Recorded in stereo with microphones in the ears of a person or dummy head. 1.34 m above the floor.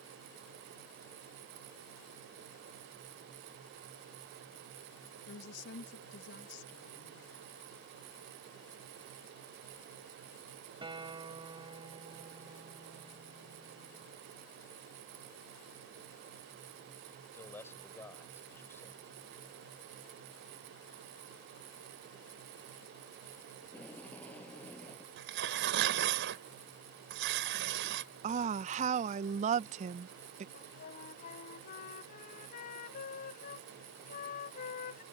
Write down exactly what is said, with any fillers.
There was a sense of disaster. Feel less of a god. Ah, how I loved him. It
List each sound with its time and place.
5.3 s a woman speaking: 65° left (ahead or behind)
10.8 s a guitar: 30° right (ahead or behind)
17.3 s a man speaking: 10° left (ahead or behind)
23.6 s tape being pulled: 5° left (ahead or behind)
25.2 s tearing paper: 65° right (ahead or behind)
28.2 s a woman speaking: 40° right (ahead or behind)
30.6 s a flute: 45° left (ahead or behind)